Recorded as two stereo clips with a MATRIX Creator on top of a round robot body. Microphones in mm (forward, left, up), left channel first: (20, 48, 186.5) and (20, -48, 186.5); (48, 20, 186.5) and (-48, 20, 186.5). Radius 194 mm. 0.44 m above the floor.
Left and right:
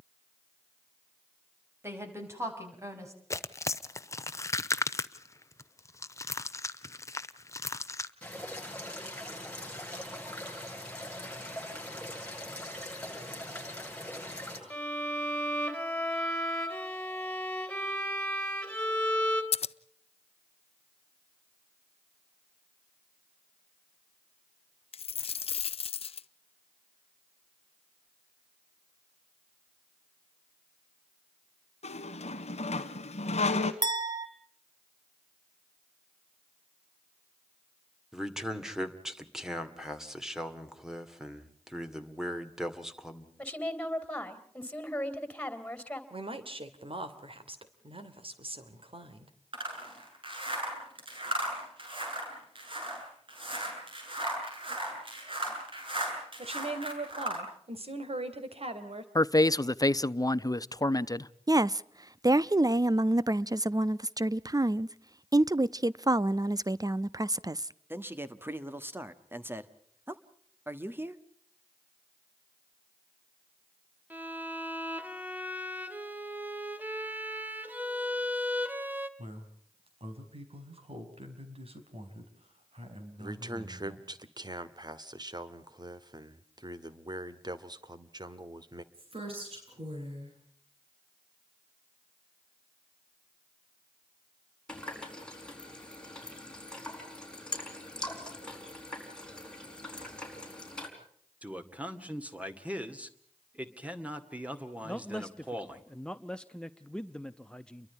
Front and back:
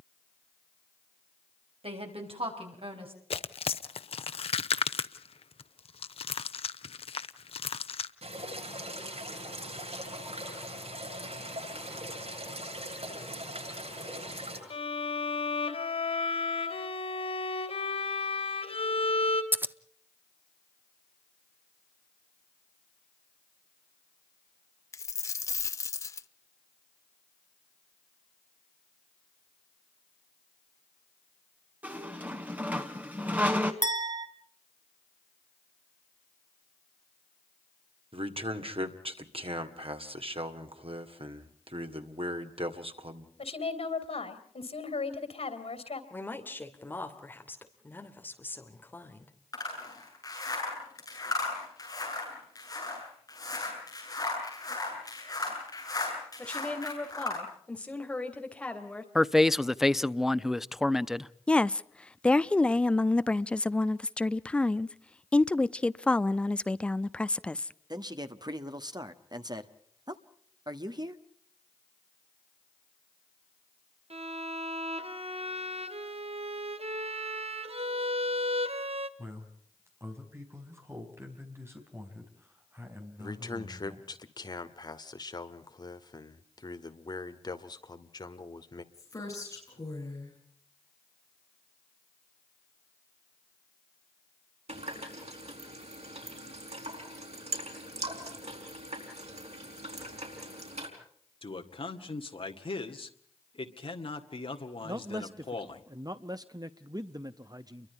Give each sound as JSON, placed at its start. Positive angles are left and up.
{"t": 1.8, "sound": "a woman speaking", "azimuth_deg": -155, "distance_m": 4.5}
{"t": 3.3, "sound": "tearing paper", "azimuth_deg": 25, "distance_m": 0.8}
{"t": 8.2, "sound": "dripping", "azimuth_deg": 170, "distance_m": 9.0}
{"t": 14.7, "sound": "a violin", "azimuth_deg": 10, "distance_m": 3.5}
{"t": 19.5, "sound": "scissors", "azimuth_deg": 110, "distance_m": 0.5}
{"t": 24.9, "sound": "a dropped coin", "azimuth_deg": 60, "distance_m": 0.6}
{"t": 31.8, "sound": "a squeak", "azimuth_deg": 105, "distance_m": 0.6}
{"t": 33.8, "sound": "a clink", "azimuth_deg": -135, "distance_m": 1.5}
{"t": 38.1, "sound": "a man speaking", "azimuth_deg": -175, "distance_m": 2.5}
{"t": 43.4, "sound": "a woman speaking", "azimuth_deg": 10, "distance_m": 3.5}
{"t": 46.1, "sound": "a woman speaking", "azimuth_deg": -70, "distance_m": 3.0}
{"t": 49.5, "sound": "a zipper", "azimuth_deg": -55, "distance_m": 8.0}
{"t": 56.4, "sound": "a woman speaking", "azimuth_deg": -80, "distance_m": 3.5}
{"t": 59.1, "sound": "a man speaking", "azimuth_deg": 95, "distance_m": 0.9}
{"t": 61.5, "sound": "a woman speaking", "azimuth_deg": -70, "distance_m": 0.9}
{"t": 67.9, "sound": "a man speaking", "azimuth_deg": -150, "distance_m": 1.8}
{"t": 74.1, "sound": "a violin", "azimuth_deg": -165, "distance_m": 1.5}
{"t": 79.2, "sound": "a man speaking", "azimuth_deg": -115, "distance_m": 4.5}
{"t": 83.2, "sound": "a man speaking", "azimuth_deg": -45, "distance_m": 1.8}
{"t": 88.9, "sound": "a woman speaking", "azimuth_deg": -60, "distance_m": 9.0}
{"t": 94.7, "sound": "a running tap", "azimuth_deg": 170, "distance_m": 4.5}
{"t": 101.4, "sound": "a man speaking", "azimuth_deg": -15, "distance_m": 2.5}
{"t": 104.8, "sound": "a man speaking", "azimuth_deg": 165, "distance_m": 1.0}